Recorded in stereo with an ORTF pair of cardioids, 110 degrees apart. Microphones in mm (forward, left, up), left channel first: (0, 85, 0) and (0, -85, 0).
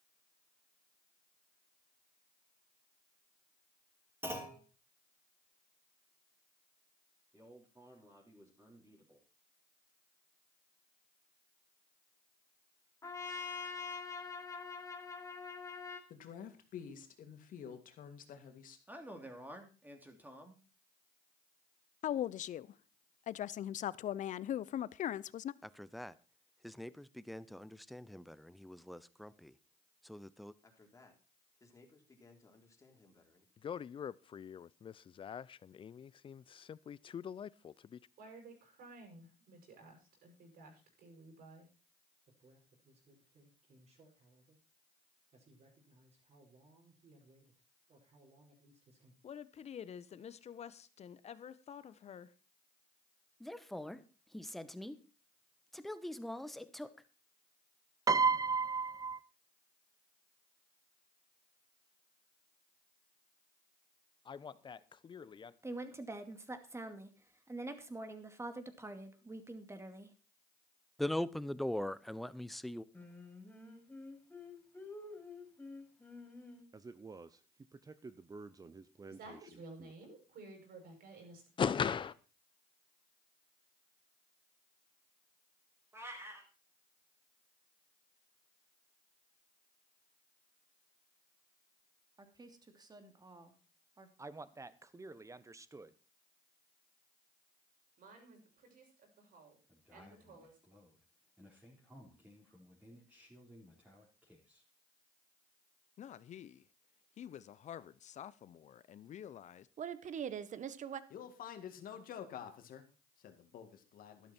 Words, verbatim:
The old farm lobby was unbeatable. The draft beast in the field turns the heavy... I know there are, answered Tom. How old is you? Addressing himself to a man who, from appearance, was not... After that, his neighbors began to understand him better, and he was less grumpy. So that though... After that, his neighbors began to understand him better. And... To go to Europe for a year with Missus Ashe and Amy seemed simply too delightful to be... Why are they crying? Mitty asked as they dashed gaily by. The breath of his good fate came short, however, as he recognized how long he had waited, or how long at least his... What a pity it is that Mister Weston ever thought of her. Therefore, he said to me, to build these walls it took... I want that clearly. I... They went to bed and slept soundly, and the next morning the father departed, weeping bitterly. Then open the door and let me see... As it was, he protected the birds on his plantation. Is that his real name? Queried Rebecca in a... Our pace took sudden awe. Our... I want that clearly understood. Mine was the prettiest of the whole, a and the tallest. Glowed, and a faint hum came from within its shielding metallic case. Not he. He was a Harvard sophomore and realized... What a pity it is that Mister West... You'll find it's no joke, officer, said the bogus Gladwin.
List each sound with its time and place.
4.2 s a clunk: 15° right, 5 m
7.3 s a man speaking: 15° right, 4.5 m
13.0 s a trumpet: 20° left, 2.5 m
16.1 s a woman speaking: 55° left, 3 m
18.9 s a man speaking: 10° right, 3.5 m
22.0 s a woman speaking: 50° left, 0.7 m
25.6 s a man speaking: straight ahead, 0.7 m
30.6 s a man speaking: 20° left, 4 m
33.6 s a man speaking: 30° left, 0.5 m
38.2 s a woman speaking: 70° right, 7.5 m
42.3 s a man speaking: 45° right, 5 m
49.2 s a woman speaking: 40° left, 1.2 m
53.4 s a woman speaking: straight ahead, 1.3 m
58.1 s a piano: 25° right, 0.5 m
64.2 s a man speaking: 30° left, 1.0 m
65.6 s a woman speaking: 15° right, 2.5 m
71.0 s a man speaking: straight ahead, 0.7 m
72.9 s singing: 10° left, 6 m
76.7 s a man speaking: 25° right, 0.7 m
79.1 s a woman speaking: 70° right, 7.5 m
81.6 s a whoosh: 30° left, 0.7 m
85.9 s a cat meowing: 15° right, 4.5 m
92.2 s a woman speaking: 25° right, 2.5 m
94.2 s a man speaking: 20° right, 1.1 m
98.0 s a woman speaking: 60° right, 6 m
99.7 s a man speaking: 10° right, 4.5 m
106.0 s a woman speaking: 45° left, 0.8 m
109.8 s a woman speaking: 50° right, 1.3 m
111.1 s a man speaking: 60° left, 2.5 m